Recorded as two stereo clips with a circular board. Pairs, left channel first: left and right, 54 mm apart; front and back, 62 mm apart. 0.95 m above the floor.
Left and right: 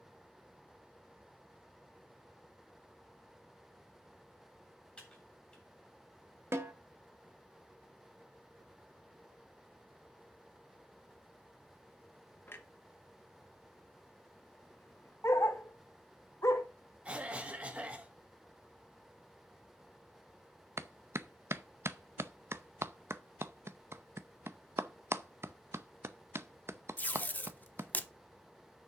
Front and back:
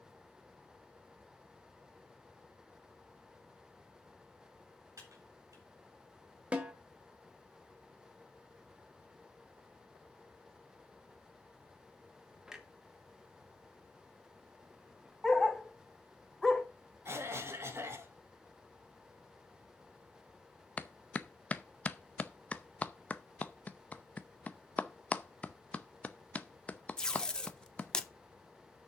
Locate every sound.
5.0 s typing on a keyboard: 160° left, 4 m
6.5 s a snare drum: 115° right, 1.3 m
12.5 s a clunk: 105° left, 0.9 m
15.2 s a dog barking: 85° left, 1.1 m
17.1 s a cough: 150° right, 1.3 m
20.8 s a clap: 65° right, 0.6 m
27.0 s tape being pulled: 70° left, 0.5 m